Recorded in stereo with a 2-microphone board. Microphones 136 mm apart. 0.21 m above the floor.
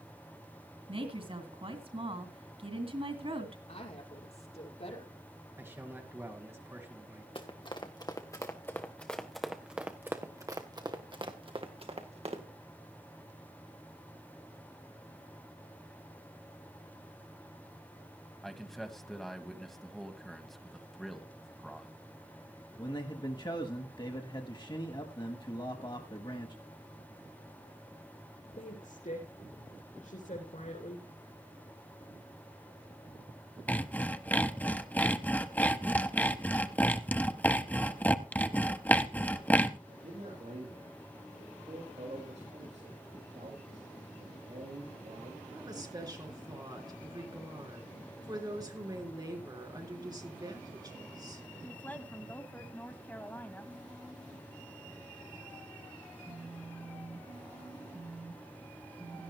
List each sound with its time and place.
0.9 s a woman speaking: 40° right (ahead or behind), 2 m
3.7 s a woman speaking: 50° left (ahead or behind), 5.5 m
5.6 s a man speaking: 20° right (ahead or behind), 1.7 m
7.3 s running footsteps: 40° left (ahead or behind), 1.7 m; by 12.4 s 50° right (ahead or behind), 2 m
18.4 s a man speaking: centre (ahead or behind), 1.3 m
22.8 s a man speaking: 35° left (ahead or behind), 1.1 m
28.6 s a woman speaking: 65° left (ahead or behind), 3 m
33.7 s sawing: 15° left (ahead or behind), 0.8 m
39.9 s a man speaking: 60° right (ahead or behind), 5.5 m
45.5 s a woman speaking: 30° right (ahead or behind), 3.5 m
51.6 s a woman speaking: 15° left (ahead or behind), 1.3 m
56.1 s a phone buzzing: 10° right (ahead or behind), 9.5 m